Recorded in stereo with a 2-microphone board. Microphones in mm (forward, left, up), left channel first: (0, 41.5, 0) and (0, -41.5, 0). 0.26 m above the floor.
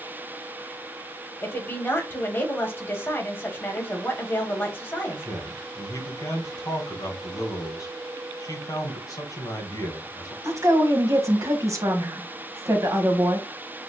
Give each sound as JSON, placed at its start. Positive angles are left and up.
{"t": 1.4, "sound": "a woman speaking", "side_deg": 25, "distance_m": 1.3}
{"t": 5.2, "sound": "a man speaking", "side_deg": 40, "distance_m": 1.6}
{"t": 10.4, "sound": "a woman speaking", "side_deg": -40, "distance_m": 1.3}